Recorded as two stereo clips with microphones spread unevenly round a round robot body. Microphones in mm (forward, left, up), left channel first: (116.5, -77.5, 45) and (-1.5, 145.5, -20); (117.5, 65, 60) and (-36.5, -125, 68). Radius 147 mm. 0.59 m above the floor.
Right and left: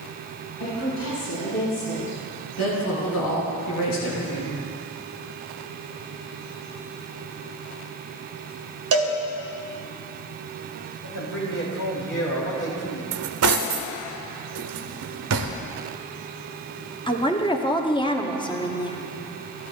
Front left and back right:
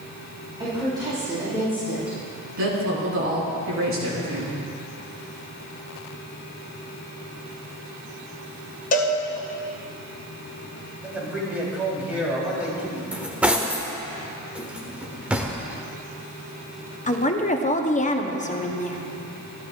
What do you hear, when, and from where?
0.6 s a woman speaking: 60° right, 5.5 m; by 2.2 s 45° right, 5.5 m
2.6 s a woman speaking: 100° right, 5.5 m
8.9 s a cowbell: 110° left, 2 m
11.0 s a man speaking: 45° right, 5 m
13.1 s cutlery clinking: 145° left, 0.9 m
17.1 s a woman speaking: 15° left, 1.5 m